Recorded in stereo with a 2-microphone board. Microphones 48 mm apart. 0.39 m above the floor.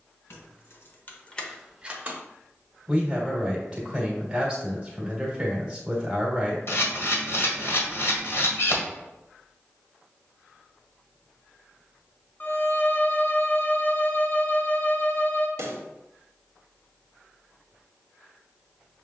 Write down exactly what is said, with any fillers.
We have a right to claim abstinence from interference with our right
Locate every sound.
0.3 s keys jangling: 65° left (ahead or behind), 1.4 m; by 2.2 s 40° right (ahead or behind), 1.0 m
2.9 s a man speaking: 20° right (ahead or behind), 1.5 m
6.7 s a camera shutter: 55° left (ahead or behind), 1.6 m
12.4 s a violin: 50° left (ahead or behind), 0.7 m
15.6 s a pop: 70° right (ahead or behind), 0.7 m